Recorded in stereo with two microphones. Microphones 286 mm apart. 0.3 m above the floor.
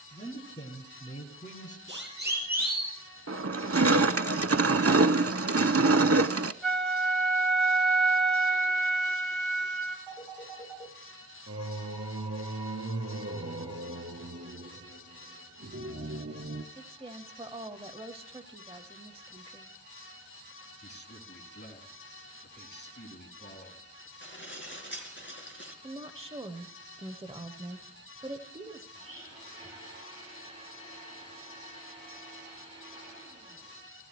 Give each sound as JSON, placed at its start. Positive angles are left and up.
{"t": 0.1, "sound": "a man speaking", "side_deg": 15, "distance_m": 3.5}
{"t": 1.9, "sound": "a siren", "side_deg": -40, "distance_m": 5.0}
{"t": 3.3, "sound": "crushing", "side_deg": -50, "distance_m": 0.5}
{"t": 6.6, "sound": "a flute", "side_deg": -55, "distance_m": 1.6}
{"t": 10.1, "sound": "a phone ringing", "side_deg": 0, "distance_m": 9.5}
{"t": 11.5, "sound": "singing", "side_deg": -60, "distance_m": 1.2}
{"t": 16.8, "sound": "a woman speaking", "side_deg": -20, "distance_m": 1.0}
{"t": 20.8, "sound": "a man speaking", "side_deg": 35, "distance_m": 3.5}
{"t": 24.2, "sound": "dishes clattering", "side_deg": 40, "distance_m": 2.5}
{"t": 25.8, "sound": "a woman speaking", "side_deg": -20, "distance_m": 0.9}
{"t": 28.9, "sound": "a blender", "side_deg": -20, "distance_m": 4.5}